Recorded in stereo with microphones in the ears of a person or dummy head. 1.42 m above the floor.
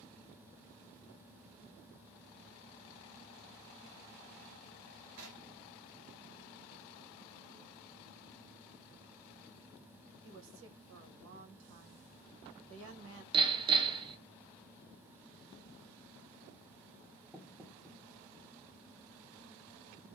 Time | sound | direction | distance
5.2 | knocking | 65° right (ahead or behind) | 1.1 m
10.2 | a woman speaking | 70° right (ahead or behind) | 0.8 m
13.3 | hammering | 25° right (ahead or behind) | 0.6 m
17.3 | knocking | centre (ahead or behind) | 0.8 m